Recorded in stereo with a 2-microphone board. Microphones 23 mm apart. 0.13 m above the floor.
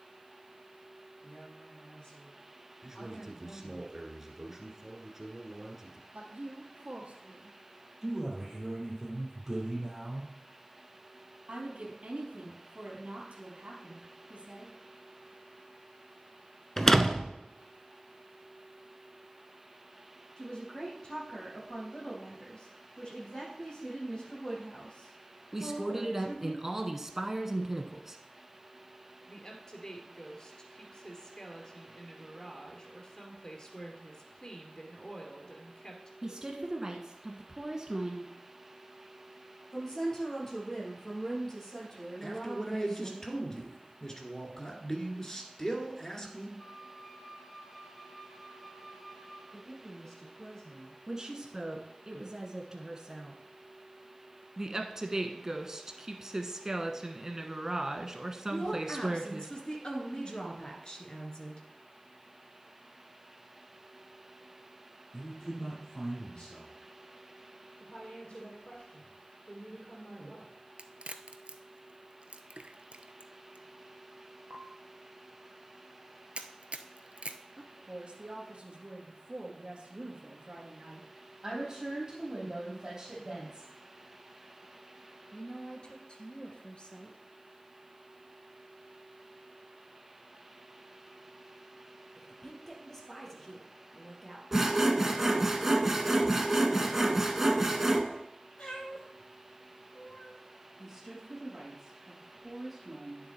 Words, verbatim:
These run through small areas of ocean floor, the general lines of the... But you forced me. Do you ever hear anything goody now? I would give anything for it not to have happened, he said. He was a great talker upon little matters, which exactly suited Mister Woodhouse. We squirted it up in all these spires and pinnacles. The up-to-date ghost keeps his skeleton in a garage or someplace where it was cleaned and oiled and kept... He stood for the rights of the poorest miner. From center onto rim, from rim to center... After what I had just told you, Mister Walcott, do you still ask me? Forgive Mister Quesney. When she spoke, it was as if to herself. The up-to-date ghost keeps his skeleton in a garage or someplace where it is... This was the only drawback, she answered. He could not find himself. If I answer that question, will you become my wife? Of course, the officers were in full dress uniform Friday night. I returned to the window and fetched it thence. You know, I took to you at first sight. You get the spies here. Look out. He stood for the rights of the poorest miner.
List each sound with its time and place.
1.2 s a woman speaking: 50° left (ahead or behind), 6 m
2.8 s a man speaking: 20° right (ahead or behind), 1.4 m
6.1 s a woman speaking: 60° right (ahead or behind), 2.5 m
8.0 s a man speaking: 10° right (ahead or behind), 4.5 m
11.5 s a woman speaking: 65° right (ahead or behind), 3 m
16.8 s a door slam: 20° left (ahead or behind), 0.9 m
20.4 s a woman speaking: 45° left (ahead or behind), 5 m
25.5 s a man speaking: 15° right (ahead or behind), 1.0 m
29.3 s a woman speaking: 35° left (ahead or behind), 2.5 m
36.2 s a woman speaking: 25° right (ahead or behind), 1.3 m
39.7 s a woman speaking: 25° left (ahead or behind), 4.5 m
42.2 s a man speaking: 25° left (ahead or behind), 2 m
46.6 s a flute: 50° left (ahead or behind), 3 m
49.5 s a woman speaking: 30° left (ahead or behind), 6 m
51.1 s a woman speaking: 25° right (ahead or behind), 1.4 m
54.6 s a woman speaking: 25° right (ahead or behind), 1.1 m
58.5 s a woman speaking: 45° left (ahead or behind), 2 m
65.1 s a man speaking: 45° left (ahead or behind), 4.5 m
67.8 s a woman speaking: 70° left (ahead or behind), 3.5 m
70.8 s a crack: 65° right (ahead or behind), 0.7 m
77.6 s a woman speaking: 45° right (ahead or behind), 2 m
81.4 s a woman speaking: 20° right (ahead or behind), 4 m
85.3 s a woman speaking: 50° left (ahead or behind), 1.7 m
92.2 s a woman speaking: 15° left (ahead or behind), 2.5 m
94.5 s sawing: 15° right (ahead or behind), 1.3 m
98.6 s a cat meowing: 85° left, 4 m
100.8 s a woman speaking: 5° left (ahead or behind), 5 m